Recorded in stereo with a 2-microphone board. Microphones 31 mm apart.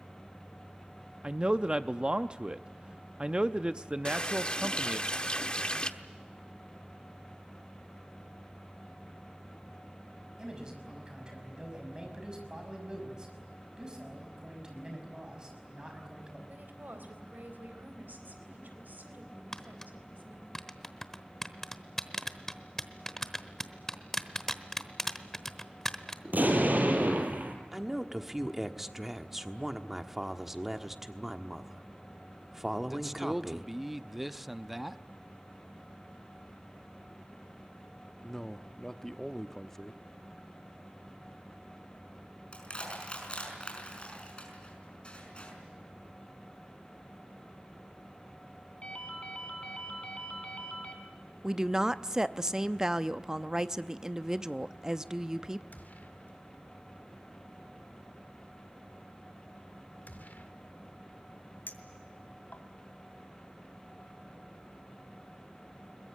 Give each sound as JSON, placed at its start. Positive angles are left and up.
{"t": 1.2, "sound": "a man speaking", "side_deg": -30, "distance_m": 0.6}
{"t": 4.0, "sound": "a running tap", "side_deg": 30, "distance_m": 1.0}
{"t": 10.4, "sound": "a man speaking", "side_deg": -25, "distance_m": 6.0}
{"t": 16.5, "sound": "a woman speaking", "side_deg": -75, "distance_m": 4.0}
{"t": 19.5, "sound": "tapping", "side_deg": 15, "distance_m": 1.1}
{"t": 26.2, "sound": "an explosion", "side_deg": -65, "distance_m": 3.0}
{"t": 27.7, "sound": "a woman speaking", "side_deg": -10, "distance_m": 1.3}
{"t": 32.9, "sound": "a man speaking", "side_deg": -5, "distance_m": 0.7}
{"t": 38.2, "sound": "a man speaking", "side_deg": 10, "distance_m": 0.9}
{"t": 42.5, "sound": "crushing", "side_deg": 35, "distance_m": 5.5}
{"t": 48.8, "sound": "a ringtone", "side_deg": 40, "distance_m": 3.0}
{"t": 51.4, "sound": "a woman speaking", "side_deg": -20, "distance_m": 0.6}
{"t": 55.7, "sound": "a gunshot", "side_deg": 70, "distance_m": 1.7}
{"t": 61.7, "sound": "a clink", "side_deg": 80, "distance_m": 2.5}